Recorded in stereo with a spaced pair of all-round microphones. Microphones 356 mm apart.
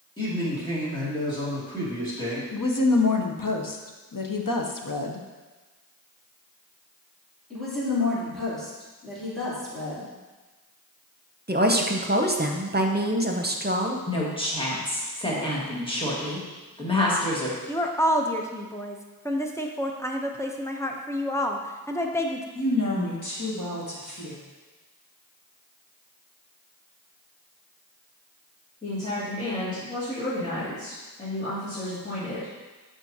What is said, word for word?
Evening came, and as on the previous day, it was in the Morning Post that he thus read. It was in the Morning Post that he thus read. The oyster can close them by means of a strong... No chance, said Anthony shortly. The masters are... You are all dear to me, boys. From this day forth I have a place in my heart for you all, and I beg you to... You know me too well to fear. The entire command was reorganized, and new officers appointed.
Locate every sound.
0.2 s a man speaking: 10° left (ahead or behind), 2.5 m
2.5 s a woman speaking: 60° left (ahead or behind), 0.7 m
7.5 s a woman speaking: centre (ahead or behind), 3 m
11.5 s a woman speaking: 25° right (ahead or behind), 0.6 m
14.1 s a woman speaking: 15° left (ahead or behind), 1.6 m
17.7 s a woman speaking: 10° left (ahead or behind), 0.6 m
22.6 s a woman speaking: 50° left (ahead or behind), 1.9 m
28.8 s a woman speaking: 20° left (ahead or behind), 2 m